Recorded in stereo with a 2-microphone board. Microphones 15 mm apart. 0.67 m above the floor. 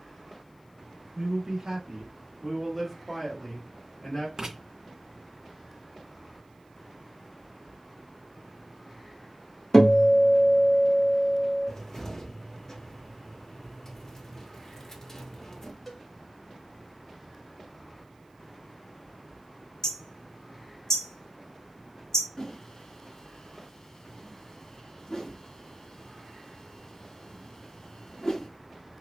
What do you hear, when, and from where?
1.1 s a man speaking: 45° right (ahead or behind), 1.6 m; by 4.3 s 45° left (ahead or behind), 1.6 m
4.4 s writing: 45° right (ahead or behind), 1.0 m
9.7 s a guitar: 35° left (ahead or behind), 0.7 m
11.7 s a cupboard door: 30° left (ahead or behind), 0.7 m
15.8 s a cowbell: 10° left (ahead or behind), 1.2 m
19.8 s hammering: 40° left (ahead or behind), 0.7 m
22.4 s a whoosh: 45° left (ahead or behind), 0.7 m